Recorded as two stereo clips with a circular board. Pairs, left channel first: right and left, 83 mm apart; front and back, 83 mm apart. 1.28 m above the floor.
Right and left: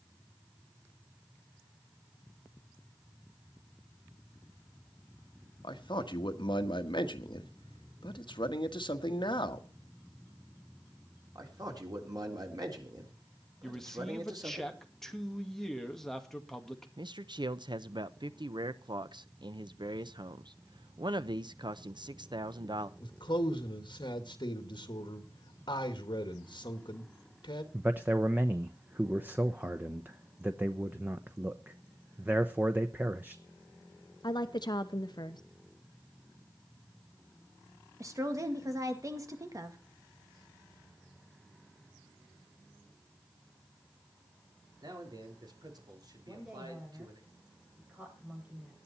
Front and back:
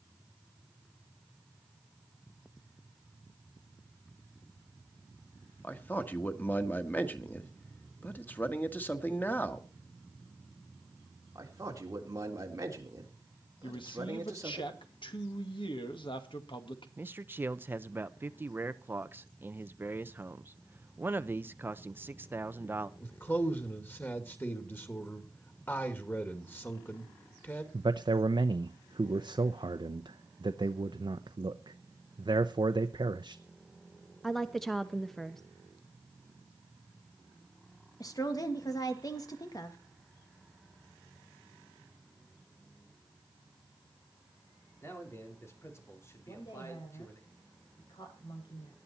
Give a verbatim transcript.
I thought you wouldn't mind my mentioning it, but it's running into something now. I thought you wouldn't mind my mentioning it. You receive a check two years after publication. Mister Childs has about fifty rare clocks in his various homes, one of these costing six thousand dollars. With clothes in a sad state of disorder, eyes red and sunken, Ted. But there were many who were so hardened that they would not look. Therefore they perished. I like the child from the first. I strolled in because I had things to think of. Now and then, this principle should be applied to an... He caught the monkey.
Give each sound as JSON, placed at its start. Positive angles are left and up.
{"t": 5.6, "sound": "a man speaking", "azimuth_deg": -70, "distance_m": 1.5}
{"t": 11.3, "sound": "a man speaking", "azimuth_deg": 130, "distance_m": 3.5}
{"t": 13.6, "sound": "a man speaking", "azimuth_deg": -5, "distance_m": 2.0}
{"t": 17.0, "sound": "a man speaking", "azimuth_deg": 115, "distance_m": 0.9}
{"t": 23.0, "sound": "a man speaking", "azimuth_deg": -65, "distance_m": 2.0}
{"t": 27.7, "sound": "a man speaking", "azimuth_deg": 155, "distance_m": 0.8}
{"t": 34.2, "sound": "a woman speaking", "azimuth_deg": -85, "distance_m": 0.8}
{"t": 38.0, "sound": "a woman speaking", "azimuth_deg": 40, "distance_m": 2.0}
{"t": 44.8, "sound": "a man speaking", "azimuth_deg": 55, "distance_m": 4.0}
{"t": 46.3, "sound": "a woman speaking", "azimuth_deg": 15, "distance_m": 6.0}